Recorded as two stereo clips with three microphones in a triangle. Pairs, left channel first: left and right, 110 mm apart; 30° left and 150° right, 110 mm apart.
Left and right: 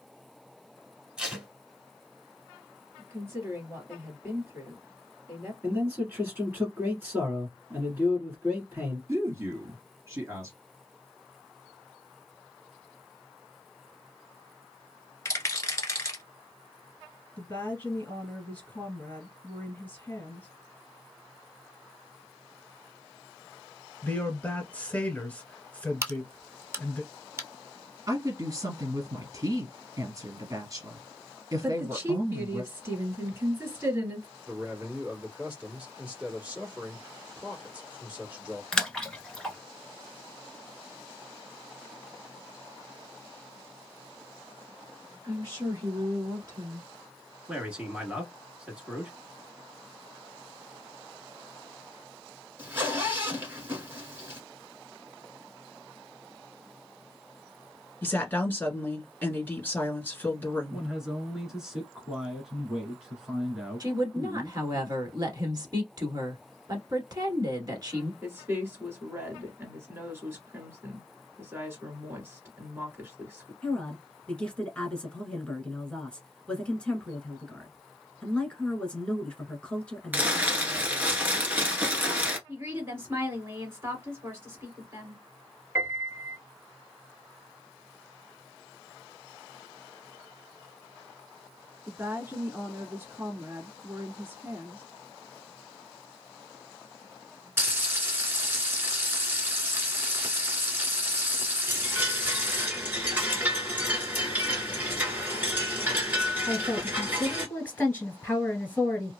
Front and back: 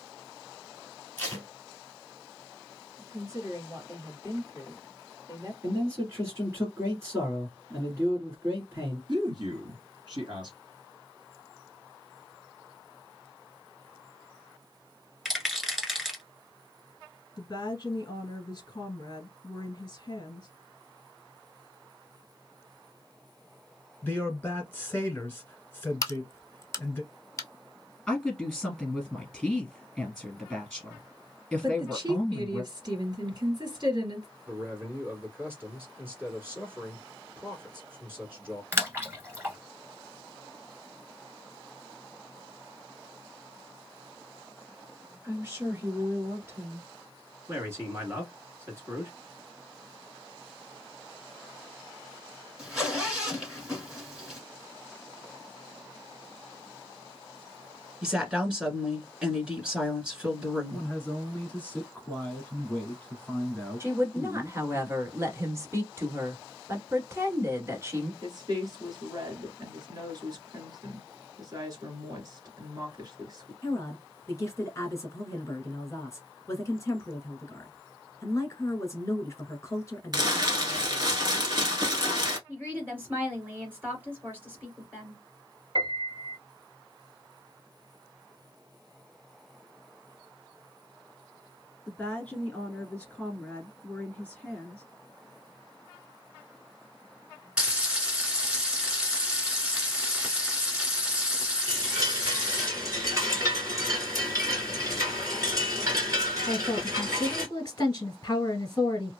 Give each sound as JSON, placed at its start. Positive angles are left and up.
{"t": 1.2, "sound": "tape being pulled", "azimuth_deg": -20, "distance_m": 1.3}
{"t": 3.0, "sound": "a woman speaking", "azimuth_deg": -135, "distance_m": 1.9}
{"t": 5.6, "sound": "a man speaking", "azimuth_deg": -130, "distance_m": 1.8}
{"t": 9.1, "sound": "a man speaking", "azimuth_deg": -140, "distance_m": 2.0}
{"t": 15.2, "sound": "a rattle", "azimuth_deg": 125, "distance_m": 1.0}
{"t": 17.4, "sound": "a woman speaking", "azimuth_deg": 40, "distance_m": 1.2}
{"t": 24.0, "sound": "a man speaking", "azimuth_deg": 45, "distance_m": 1.3}
{"t": 26.0, "sound": "a crack", "azimuth_deg": -30, "distance_m": 0.5}
{"t": 28.1, "sound": "a woman speaking", "azimuth_deg": -60, "distance_m": 1.7}
{"t": 31.6, "sound": "a woman speaking", "azimuth_deg": -145, "distance_m": 2.0}
{"t": 34.5, "sound": "a man speaking", "azimuth_deg": -120, "distance_m": 1.6}
{"t": 38.7, "sound": "a splash", "azimuth_deg": 165, "distance_m": 1.2}
{"t": 45.2, "sound": "a woman speaking", "azimuth_deg": -100, "distance_m": 1.2}
{"t": 47.5, "sound": "a man speaking", "azimuth_deg": -155, "distance_m": 1.1}
{"t": 52.6, "sound": "a zipper", "azimuth_deg": -75, "distance_m": 1.5}
{"t": 58.0, "sound": "a woman speaking", "azimuth_deg": 135, "distance_m": 1.3}
{"t": 60.7, "sound": "a man speaking", "azimuth_deg": -10, "distance_m": 1.4}
{"t": 63.8, "sound": "a woman speaking", "azimuth_deg": -105, "distance_m": 1.3}
{"t": 68.2, "sound": "a woman speaking", "azimuth_deg": -140, "distance_m": 2.0}
{"t": 73.6, "sound": "a woman speaking", "azimuth_deg": 25, "distance_m": 1.3}
{"t": 80.1, "sound": "crumpling", "azimuth_deg": -155, "distance_m": 1.1}
{"t": 82.5, "sound": "a woman speaking", "azimuth_deg": -105, "distance_m": 1.7}
{"t": 85.8, "sound": "a piano", "azimuth_deg": -155, "distance_m": 2.0}
{"t": 91.9, "sound": "a woman speaking", "azimuth_deg": -35, "distance_m": 1.3}
{"t": 97.6, "sound": "frying", "azimuth_deg": -85, "distance_m": 1.3}
{"t": 101.7, "sound": "a chime", "azimuth_deg": -145, "distance_m": 1.9}
{"t": 106.5, "sound": "a woman speaking", "azimuth_deg": 45, "distance_m": 1.2}